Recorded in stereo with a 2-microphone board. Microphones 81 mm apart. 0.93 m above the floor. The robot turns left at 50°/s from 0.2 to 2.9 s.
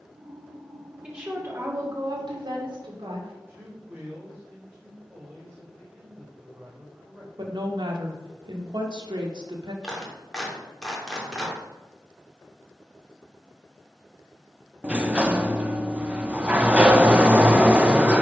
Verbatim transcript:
In short, I will go off to Gladys to buy. Two wheels and two pulleys at the end of the run are correct. But no matter in what straits the peasant.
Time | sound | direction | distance
1.0 | a woman speaking | 15° right | 2.5 m
3.5 | a man speaking | 25° right (ahead or behind) | 3.5 m
7.4 | a woman speaking | 75° right (ahead or behind) | 1.8 m
9.8 | a clap | 5° left (ahead or behind) | 2.5 m
14.8 | a sliding door | 15° right (ahead or behind) | 0.5 m